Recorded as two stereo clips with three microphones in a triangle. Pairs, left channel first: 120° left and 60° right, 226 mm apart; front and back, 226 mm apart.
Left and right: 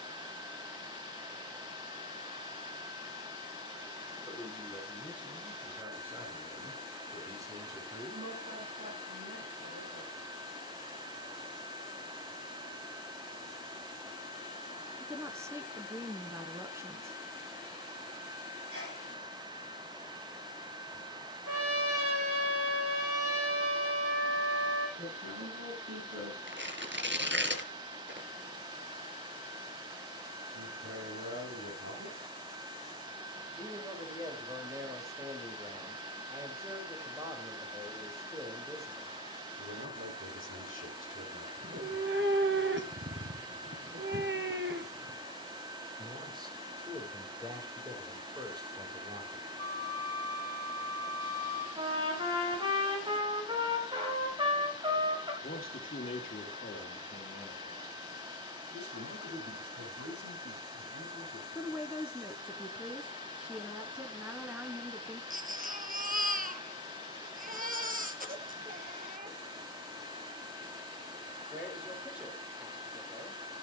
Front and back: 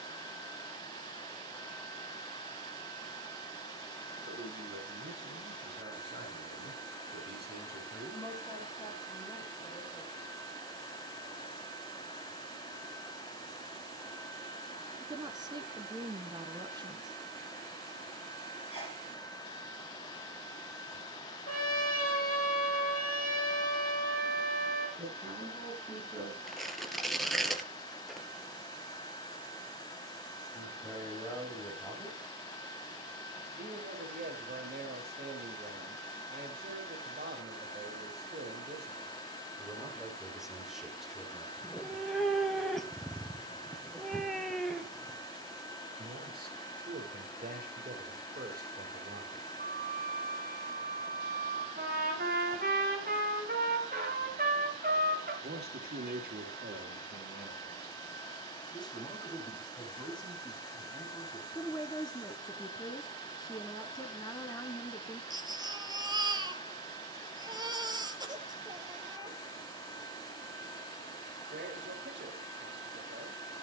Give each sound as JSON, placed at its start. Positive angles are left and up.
{"t": 4.3, "sound": "a man speaking", "azimuth_deg": -150, "distance_m": 7.5}
{"t": 8.1, "sound": "a woman speaking", "azimuth_deg": -75, "distance_m": 6.5}
{"t": 15.0, "sound": "a woman speaking", "azimuth_deg": -130, "distance_m": 1.2}
{"t": 18.7, "sound": "a sneeze", "azimuth_deg": -65, "distance_m": 6.0}
{"t": 21.5, "sound": "a trumpet", "azimuth_deg": -50, "distance_m": 5.0}
{"t": 25.0, "sound": "a woman speaking", "azimuth_deg": -100, "distance_m": 9.5}
{"t": 26.5, "sound": "tearing paper", "azimuth_deg": -90, "distance_m": 1.8}
{"t": 30.5, "sound": "a man speaking", "azimuth_deg": -80, "distance_m": 7.5}
{"t": 33.5, "sound": "a man speaking", "azimuth_deg": -135, "distance_m": 4.5}
{"t": 39.6, "sound": "a man speaking", "azimuth_deg": -90, "distance_m": 6.0}
{"t": 41.6, "sound": "a cat meowing", "azimuth_deg": -90, "distance_m": 1.4}
{"t": 46.0, "sound": "a man speaking", "azimuth_deg": -135, "distance_m": 4.5}
{"t": 49.6, "sound": "a flute", "azimuth_deg": 50, "distance_m": 3.5}
{"t": 51.8, "sound": "a trumpet", "azimuth_deg": -130, "distance_m": 6.5}
{"t": 55.4, "sound": "a man speaking", "azimuth_deg": 165, "distance_m": 2.5}
{"t": 58.7, "sound": "a man speaking", "azimuth_deg": -70, "distance_m": 6.0}
{"t": 61.5, "sound": "a woman speaking", "azimuth_deg": 15, "distance_m": 1.0}
{"t": 65.3, "sound": "a baby crying", "azimuth_deg": -110, "distance_m": 1.7}
{"t": 71.5, "sound": "a man speaking", "azimuth_deg": -145, "distance_m": 4.5}